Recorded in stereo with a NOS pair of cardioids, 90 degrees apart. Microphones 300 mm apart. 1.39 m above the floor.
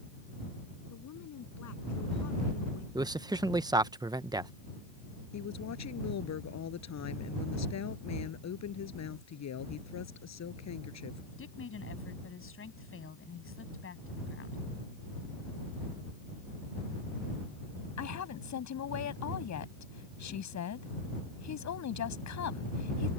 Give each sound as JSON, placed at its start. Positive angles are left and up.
{"t": 0.9, "sound": "a woman speaking", "azimuth_deg": 60}
{"t": 3.0, "sound": "a man speaking", "azimuth_deg": -10}
{"t": 5.3, "sound": "a woman speaking", "azimuth_deg": 55}
{"t": 11.4, "sound": "a woman speaking", "azimuth_deg": 40}
{"t": 18.0, "sound": "a woman speaking", "azimuth_deg": 60}